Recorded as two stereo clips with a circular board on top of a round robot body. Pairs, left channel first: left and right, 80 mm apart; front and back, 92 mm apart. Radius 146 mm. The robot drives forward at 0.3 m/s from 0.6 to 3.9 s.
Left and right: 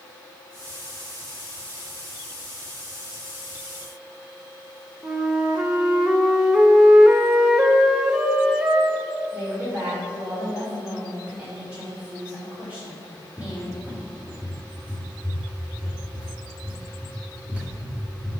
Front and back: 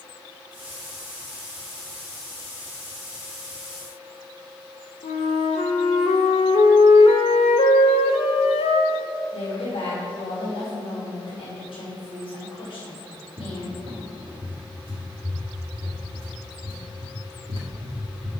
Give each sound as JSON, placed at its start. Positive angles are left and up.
{"t": 5.0, "sound": "a flute", "azimuth_deg": -10, "distance_m": 0.5}
{"t": 9.3, "sound": "a woman speaking", "azimuth_deg": -30, "distance_m": 3.5}
{"t": 13.4, "sound": "a cupboard door", "azimuth_deg": -165, "distance_m": 2.5}